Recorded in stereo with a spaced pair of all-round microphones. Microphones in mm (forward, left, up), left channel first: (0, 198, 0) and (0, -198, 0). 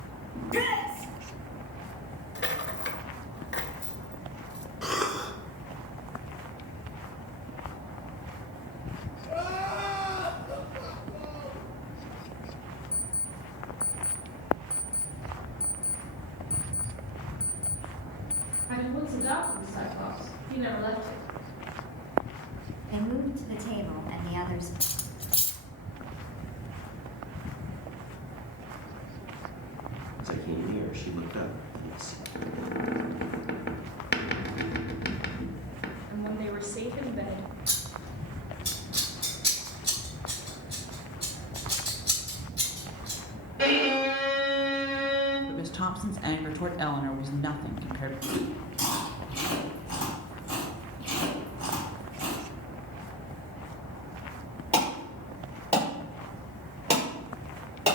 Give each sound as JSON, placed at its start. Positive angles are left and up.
{"t": 0.3, "sound": "a shout", "side_deg": -10, "distance_m": 2.5}
{"t": 2.4, "sound": "a rattle", "side_deg": 30, "distance_m": 0.5}
{"t": 4.8, "sound": "a cough", "side_deg": 0, "distance_m": 1.4}
{"t": 9.3, "sound": "crying", "side_deg": -5, "distance_m": 5.0}
{"t": 12.9, "sound": "an alarm clock", "side_deg": 30, "distance_m": 1.2}
{"t": 18.7, "sound": "a woman speaking", "side_deg": -45, "distance_m": 2.5}
{"t": 22.9, "sound": "a woman speaking", "side_deg": -60, "distance_m": 1.5}
{"t": 24.8, "sound": "cutlery clinking", "side_deg": 15, "distance_m": 0.5}
{"t": 30.2, "sound": "a man speaking", "side_deg": -45, "distance_m": 1.4}
{"t": 32.2, "sound": "a squeak", "side_deg": 25, "distance_m": 1.0}
{"t": 36.1, "sound": "a woman speaking", "side_deg": -25, "distance_m": 1.4}
{"t": 37.7, "sound": "scissors", "side_deg": -15, "distance_m": 4.0}
{"t": 43.6, "sound": "a violin", "side_deg": -30, "distance_m": 3.0}
{"t": 45.5, "sound": "a woman speaking", "side_deg": 10, "distance_m": 1.1}
{"t": 48.2, "sound": "chewing", "side_deg": -35, "distance_m": 5.5}
{"t": 54.7, "sound": "an alarm", "side_deg": -15, "distance_m": 5.5}